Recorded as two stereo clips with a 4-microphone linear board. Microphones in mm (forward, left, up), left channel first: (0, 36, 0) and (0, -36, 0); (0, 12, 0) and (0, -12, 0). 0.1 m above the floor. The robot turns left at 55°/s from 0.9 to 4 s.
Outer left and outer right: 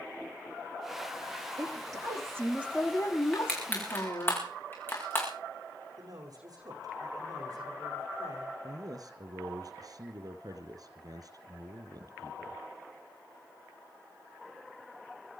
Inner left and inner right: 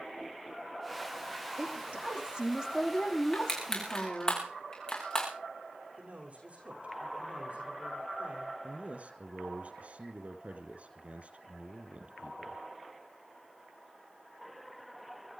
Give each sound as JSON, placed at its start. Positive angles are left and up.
{"t": 1.6, "sound": "a woman speaking", "azimuth_deg": -105, "distance_m": 6.0}
{"t": 3.3, "sound": "crushing", "side_deg": -5, "distance_m": 7.0}
{"t": 6.0, "sound": "a man speaking", "side_deg": -60, "distance_m": 7.0}
{"t": 8.6, "sound": "a man speaking", "side_deg": -60, "distance_m": 3.0}